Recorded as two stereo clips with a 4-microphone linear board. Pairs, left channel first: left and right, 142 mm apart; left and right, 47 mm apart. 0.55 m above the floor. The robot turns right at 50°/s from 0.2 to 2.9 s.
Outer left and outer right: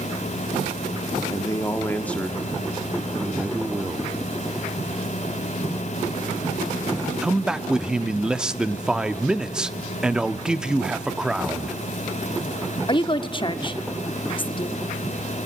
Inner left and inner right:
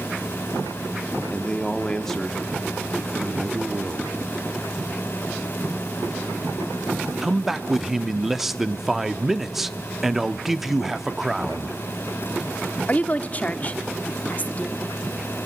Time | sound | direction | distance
1.3 | a man speaking | 25° left (ahead or behind) | 1.1 m
7.2 | a man speaking | 5° right (ahead or behind) | 0.6 m
12.9 | a woman speaking | 35° left (ahead or behind) | 0.9 m